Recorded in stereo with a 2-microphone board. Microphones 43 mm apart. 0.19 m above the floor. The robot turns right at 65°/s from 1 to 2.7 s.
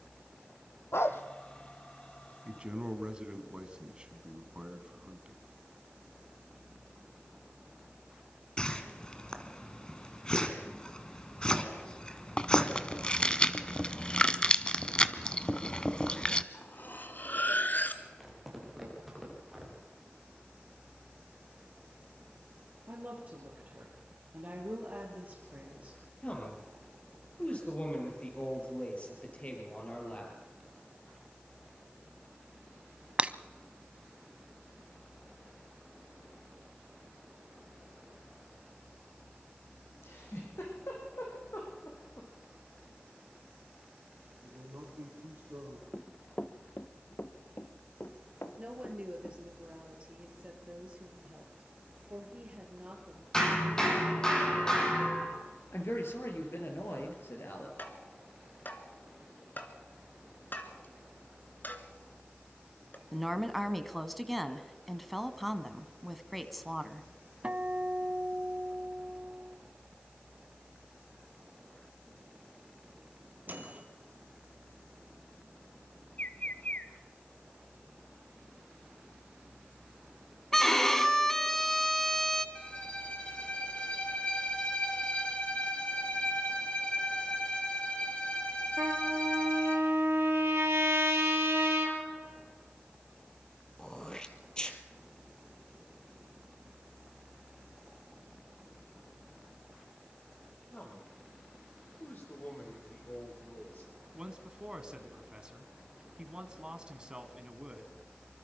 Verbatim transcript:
A general resident license should be required for hunting. I love to look at her, and I will add this praise. Tell me, who is the woman with the old lace at the table on our lap? No one knew of his liberality except those whom he helped, for he had nothing. I'm very sorry you've been annoyed, said Alice. The Norman army closed again and fell upon them with great slaughter. Once before, said the professor, he once lost himself in a wood.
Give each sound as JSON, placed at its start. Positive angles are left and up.
{"t": 0.9, "sound": "a dog barking", "side_deg": 70, "distance_m": 1.6}
{"t": 2.5, "sound": "a man speaking", "side_deg": -30, "distance_m": 1.8}
{"t": 8.6, "sound": "a whoosh", "side_deg": 20, "distance_m": 1.8}
{"t": 12.4, "sound": "chewing", "side_deg": 25, "distance_m": 0.8}
{"t": 16.5, "sound": "cutlery clinking", "side_deg": 45, "distance_m": 1.3}
{"t": 18.2, "sound": "footsteps", "side_deg": 0, "distance_m": 7.0}
{"t": 22.9, "sound": "a woman speaking", "side_deg": -35, "distance_m": 4.0}
{"t": 26.2, "sound": "a man speaking", "side_deg": 30, "distance_m": 5.5}
{"t": 33.2, "sound": "breaking glass", "side_deg": -30, "distance_m": 0.6}
{"t": 40.0, "sound": "a giggle", "side_deg": 85, "distance_m": 6.0}
{"t": 44.4, "sound": "a man speaking", "side_deg": -50, "distance_m": 8.0}
{"t": 45.9, "sound": "running footsteps", "side_deg": 20, "distance_m": 0.8}
{"t": 48.6, "sound": "a woman speaking", "side_deg": -25, "distance_m": 4.0}
{"t": 53.3, "sound": "hammering", "side_deg": 20, "distance_m": 7.0}
{"t": 55.7, "sound": "a man speaking", "side_deg": 65, "distance_m": 5.0}
{"t": 57.8, "sound": "tapping", "side_deg": 45, "distance_m": 1.9}
{"t": 63.1, "sound": "a woman speaking", "side_deg": 0, "distance_m": 1.3}
{"t": 67.4, "sound": "a guitar", "side_deg": -30, "distance_m": 1.0}
{"t": 73.5, "sound": "a microwave", "side_deg": -45, "distance_m": 3.0}
{"t": 76.2, "sound": "a bird", "side_deg": 40, "distance_m": 0.9}
{"t": 80.5, "sound": "a violin", "side_deg": 10, "distance_m": 1.3}
{"t": 82.5, "sound": "a violin", "side_deg": 25, "distance_m": 3.0}
{"t": 88.8, "sound": "a trumpet", "side_deg": -75, "distance_m": 5.0}
{"t": 93.8, "sound": "throat clearing", "side_deg": 20, "distance_m": 1.6}
{"t": 100.7, "sound": "a man speaking", "side_deg": 40, "distance_m": 8.5}
{"t": 104.1, "sound": "a man speaking", "side_deg": -20, "distance_m": 1.9}